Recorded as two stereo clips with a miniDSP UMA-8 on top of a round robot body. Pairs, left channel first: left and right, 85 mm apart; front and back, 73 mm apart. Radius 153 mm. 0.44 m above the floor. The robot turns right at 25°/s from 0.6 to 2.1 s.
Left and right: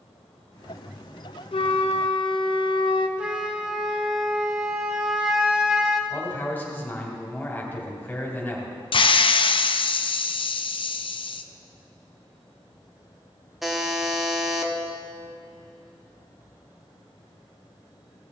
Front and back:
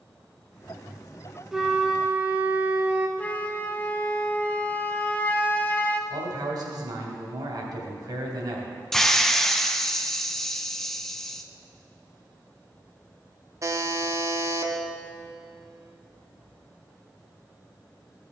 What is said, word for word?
All the powers of his mind were more active and clearer than ever.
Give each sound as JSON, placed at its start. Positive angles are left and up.
{"t": 1.5, "sound": "a flute", "azimuth_deg": 95, "distance_m": 0.7}
{"t": 3.2, "sound": "a flute", "azimuth_deg": -30, "distance_m": 1.4}
{"t": 6.1, "sound": "a man speaking", "azimuth_deg": 160, "distance_m": 2.5}
{"t": 8.9, "sound": "a hiss", "azimuth_deg": 85, "distance_m": 0.6}
{"t": 13.6, "sound": "a buzzer", "azimuth_deg": -175, "distance_m": 1.4}